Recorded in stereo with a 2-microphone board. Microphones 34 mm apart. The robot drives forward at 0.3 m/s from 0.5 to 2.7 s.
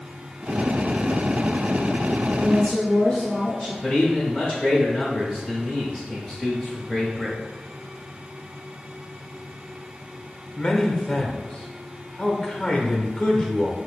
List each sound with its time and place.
2.4 s a woman speaking: 20° left (ahead or behind), 1.1 m
3.8 s a man speaking: 15° left (ahead or behind), 1.1 m
10.6 s a man speaking: 30° left (ahead or behind), 0.7 m